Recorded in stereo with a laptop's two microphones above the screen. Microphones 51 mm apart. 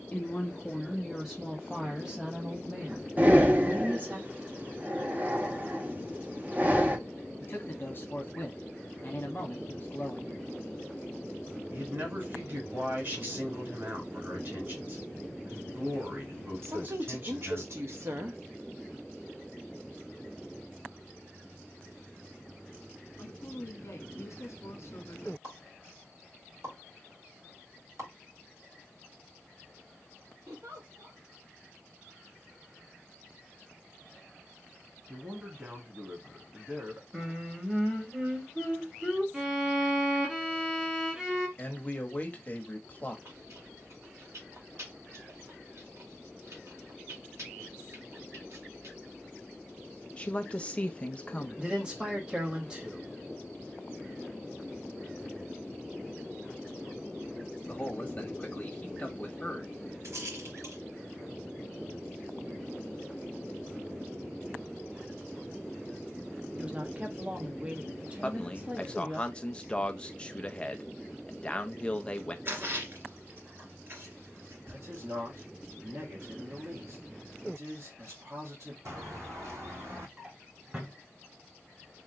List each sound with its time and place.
0.1 s a woman speaking: 30° left (ahead or behind), 1.1 m; by 4.2 s 35° right (ahead or behind), 2 m
3.2 s breathing: 35° right (ahead or behind), 0.9 m
7.4 s a man speaking: 45° left (ahead or behind), 1.1 m
11.7 s a man speaking: 45° right (ahead or behind), 2 m
16.6 s a woman speaking: 55° right (ahead or behind), 1.3 m
23.2 s a woman speaking: 70° left (ahead or behind), 1.3 m
25.4 s a pop: 70° right (ahead or behind), 3 m
30.5 s a giggle: 65° right (ahead or behind), 1.7 m
35.1 s a man speaking: 30° right (ahead or behind), 1.5 m
37.1 s singing: 15° right (ahead or behind), 2.5 m
39.3 s a violin: 10° right (ahead or behind), 1.5 m
41.6 s a man speaking: 30° left (ahead or behind), 1.2 m
43.2 s chewing: 60° right (ahead or behind), 1.3 m
50.2 s a woman speaking: 20° left (ahead or behind), 0.6 m
51.6 s a man speaking: 20° right (ahead or behind), 1.7 m
57.7 s a man speaking: 20° left (ahead or behind), 1.5 m
60.0 s a rattle: 70° right (ahead or behind), 2.0 m
66.6 s a woman speaking: 25° right (ahead or behind), 1.2 m
68.2 s a man speaking: 20° left (ahead or behind), 0.6 m
72.5 s a splash: 50° right (ahead or behind), 2 m
74.7 s a man speaking: 70° right (ahead or behind), 1.5 m
78.8 s footsteps: 70° right (ahead or behind), 2.5 m; by 80.1 s 55° right (ahead or behind), 2.5 m
80.2 s a drawer: 20° right (ahead or behind), 1.0 m